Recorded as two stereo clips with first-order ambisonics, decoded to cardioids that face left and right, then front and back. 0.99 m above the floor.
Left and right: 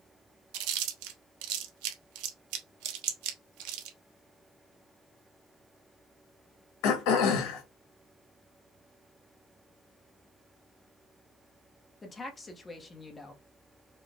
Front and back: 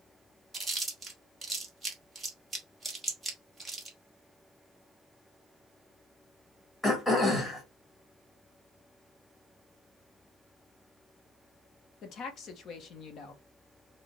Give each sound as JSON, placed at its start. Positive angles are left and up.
{"t": 0.5, "sound": "chewing", "azimuth_deg": -100, "distance_m": 1.0}
{"t": 6.8, "sound": "throat clearing", "azimuth_deg": 80, "distance_m": 1.4}
{"t": 12.0, "sound": "a woman speaking", "azimuth_deg": 20, "distance_m": 0.8}